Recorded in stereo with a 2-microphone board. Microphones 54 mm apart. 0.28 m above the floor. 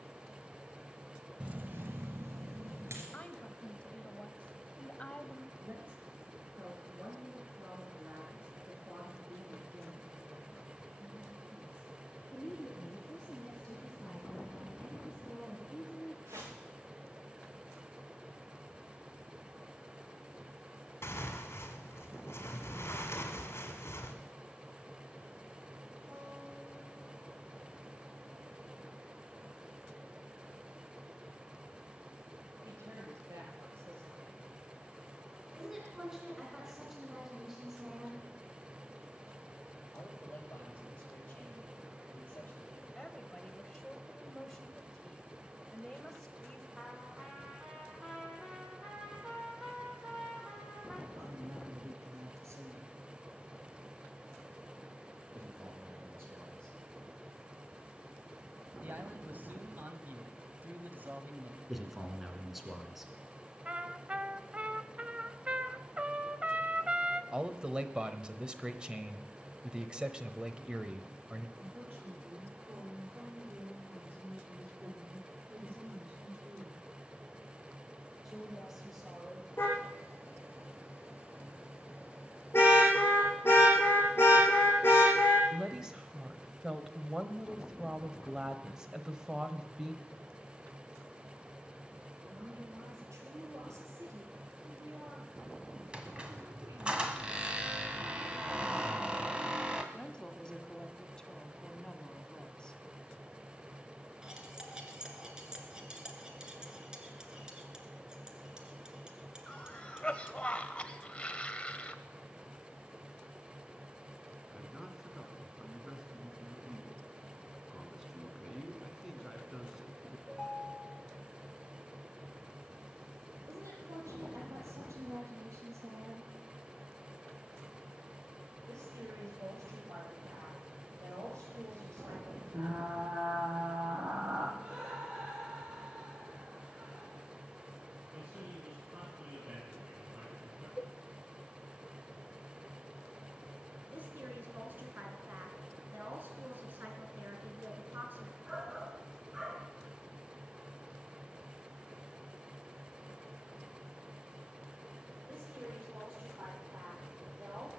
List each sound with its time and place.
1.4 s keys jangling: 20° right (ahead or behind), 0.6 m; by 3.0 s 65° right (ahead or behind), 2.5 m
3.1 s a woman speaking: 25° left (ahead or behind), 1.1 m
5.6 s a woman speaking: 35° right (ahead or behind), 4.5 m
12.3 s a woman speaking: 20° left (ahead or behind), 2.5 m
16.2 s a whoosh: 70° right (ahead or behind), 5.5 m
21.0 s tearing paper: 60° left (ahead or behind), 2.0 m
26.1 s a guitar: 35° right (ahead or behind), 8.5 m
32.6 s a woman speaking: 60° right (ahead or behind), 5 m
35.5 s a woman speaking: 10° right (ahead or behind), 3 m
39.9 s a man speaking: 30° left (ahead or behind), 7 m
43.0 s a woman speaking: 5° left (ahead or behind), 1.2 m
46.8 s a trumpet: 10° right (ahead or behind), 3.5 m
51.1 s a man speaking: 75° right (ahead or behind), 4 m
55.3 s a man speaking: 55° right (ahead or behind), 8 m
58.8 s a man speaking: 40° right (ahead or behind), 1.8 m
61.7 s a man speaking: 5° right (ahead or behind), 2.5 m
63.6 s a trumpet: 25° right (ahead or behind), 0.6 m
67.3 s a man speaking: 20° right (ahead or behind), 1.0 m
71.6 s a woman speaking: 40° right (ahead or behind), 8 m
78.2 s a woman speaking: 5° right (ahead or behind), 7.5 m
79.6 s a car horn: 50° left (ahead or behind), 6.5 m
85.5 s a woman speaking: 15° right (ahead or behind), 1.0 m
92.3 s a woman speaking: 75° right (ahead or behind), 5.5 m
95.9 s a squeak: 20° right (ahead or behind), 1.6 m
99.9 s a woman speaking: 15° left (ahead or behind), 1.5 m
104.2 s cutlery clinking: 15° right (ahead or behind), 2.5 m
109.5 s a cough: 25° left (ahead or behind), 1.0 m
114.5 s a man speaking: 10° right (ahead or behind), 2.5 m
120.3 s a ringtone: centre (ahead or behind), 5 m
123.5 s a woman speaking: 80° right, 6.5 m
128.7 s a woman speaking: 75° right (ahead or behind), 7 m
132.5 s frying: 70° right (ahead or behind), 9 m
134.6 s laughter: 35° right (ahead or behind), 9 m
138.1 s a man speaking: 30° right (ahead or behind), 9.5 m
140.8 s a cowbell: 30° left (ahead or behind), 1.0 m
143.9 s a woman speaking: 40° right (ahead or behind), 3.5 m
148.4 s a shout: 15° right (ahead or behind), 4 m
155.3 s a woman speaking: 40° right (ahead or behind), 9.5 m